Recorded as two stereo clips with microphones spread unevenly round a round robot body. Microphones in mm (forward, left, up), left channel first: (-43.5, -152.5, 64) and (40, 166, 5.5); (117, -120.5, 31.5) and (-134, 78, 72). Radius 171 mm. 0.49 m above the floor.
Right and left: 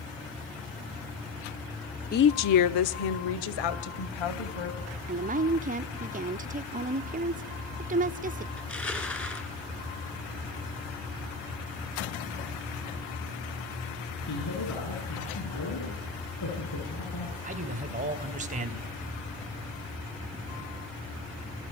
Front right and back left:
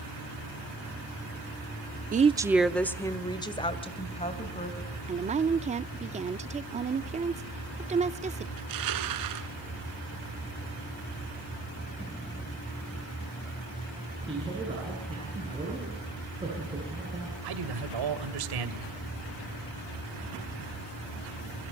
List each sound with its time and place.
2.1 s a woman speaking: 165° right, 0.8 m; by 4.9 s 105° right, 4 m
5.1 s a woman speaking: 75° left, 0.8 m
8.6 s crushing: 170° left, 2 m
14.3 s a man speaking: 145° right, 7.5 m
17.4 s a man speaking: 140° left, 2.5 m